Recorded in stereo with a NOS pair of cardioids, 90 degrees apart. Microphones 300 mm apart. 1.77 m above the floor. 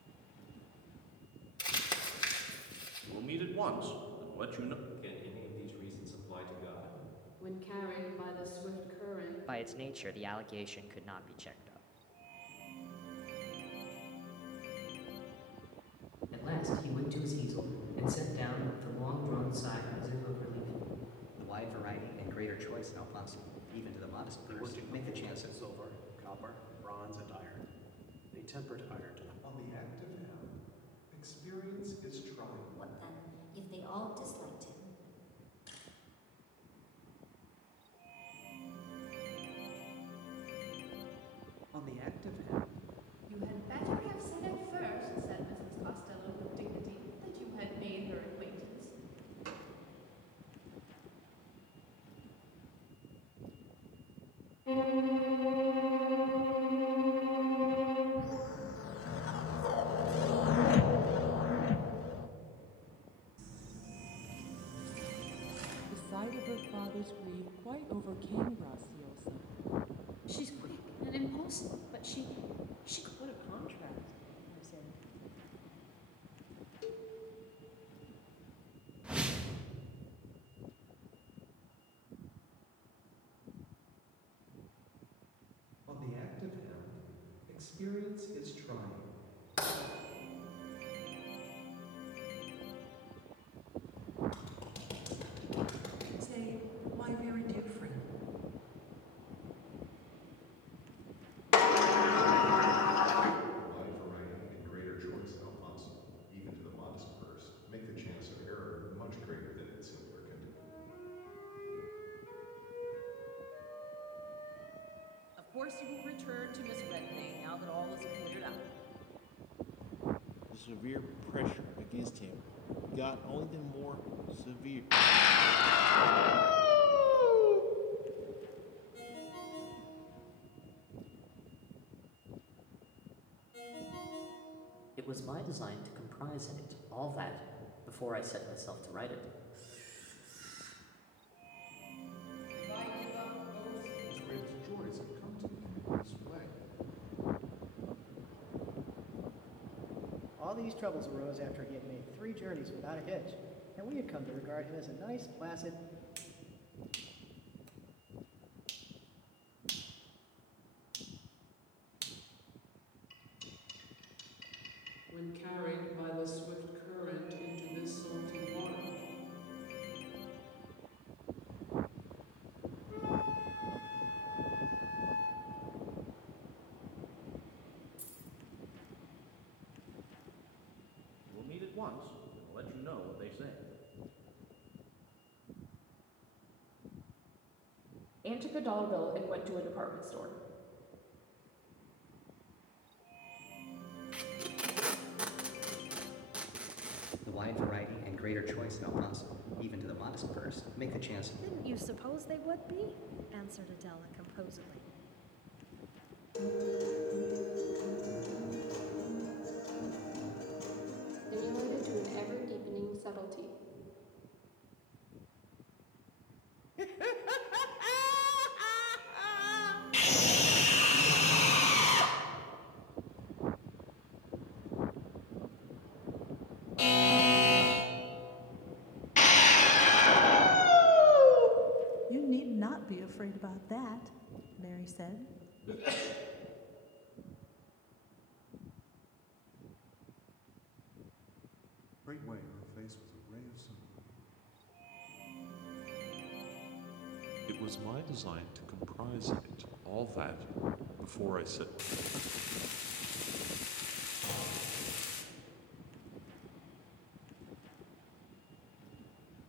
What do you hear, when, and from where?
1.6 s crumpling: 15° left, 1.9 m
3.0 s a man speaking: 60° right, 1.4 m
4.8 s a man speaking: 45° left, 3.5 m
7.4 s a woman speaking: 20° left, 2.5 m
9.5 s a man speaking: straight ahead, 0.6 m
16.3 s a man speaking: 65° left, 4 m
21.4 s a man speaking: 50° left, 1.3 m
24.5 s a man speaking: 5° right, 2.0 m
29.4 s a man speaking: 50° left, 4 m
32.8 s a woman speaking: 20° left, 3 m
35.7 s a camera shutter: 35° left, 4 m
41.7 s a man speaking: 40° right, 1.1 m
43.3 s a woman speaking: 45° right, 2.5 m
49.5 s a gunshot: 55° right, 1.2 m
54.7 s a violin: 35° left, 3.5 m
58.2 s a whoosh: 50° left, 0.6 m
63.4 s crumpling: 60° right, 3 m
65.9 s a woman speaking: 15° right, 0.7 m
70.3 s a woman speaking: 30° left, 1.2 m
73.2 s a woman speaking: 25° left, 1.1 m
76.8 s a cowbell: 45° left, 0.9 m
79.0 s a whoosh: 5° right, 0.8 m
85.9 s a man speaking: 50° right, 2.5 m
89.6 s writing: 40° left, 3 m
94.3 s a clap: 35° left, 4 m
96.2 s a woman speaking: 65° right, 3.5 m
101.5 s a sliding door: 70° left, 1.1 m
103.6 s a man speaking: 65° left, 4 m
110.5 s a flute: 35° left, 4.5 m
115.4 s a woman speaking: 65° right, 1.0 m
120.5 s a man speaking: 25° left, 0.6 m
124.9 s a scream: 60° left, 0.7 m
128.9 s a ringtone: 45° left, 3.5 m
135.0 s a man speaking: 10° left, 1.7 m
139.5 s a camera shutter: 70° right, 3 m
142.6 s a woman speaking: 40° left, 4.5 m
144.1 s a man speaking: 50° left, 1.9 m
150.4 s a man speaking: 5° right, 1.2 m
156.2 s a finger snap: 35° right, 1.1 m
163.1 s cutlery clinking: 30° left, 3.5 m
165.1 s a woman speaking: 40° left, 4.5 m
172.9 s a flute: 40° left, 1.0 m
178.0 s keys jangling: 5° right, 2.5 m
181.3 s a man speaking: 60° right, 0.8 m
188.2 s a woman speaking: 5° right, 1.1 m
194.1 s tape being pulled: 5° right, 0.6 m
197.3 s a man speaking: 40° left, 1.3 m
201.4 s a woman speaking: 50° right, 0.5 m
206.3 s a guitar: 45° left, 4 m
211.3 s a woman speaking: 15° right, 1.6 m
216.8 s laughter: 40° left, 0.7 m
219.9 s a scream: 20° left, 0.9 m
226.8 s a buzzer: 65° left, 1.3 m
229.2 s a scream: 25° left, 1.2 m
232.1 s a woman speaking: 10° left, 0.6 m
235.7 s a sneeze: 60° left, 1.4 m
242.1 s a man speaking: 10° left, 1.3 m
247.5 s a man speaking: 70° right, 0.6 m
251.8 s frying: 70° left, 1.1 m
254.2 s a clunk: 35° left, 4 m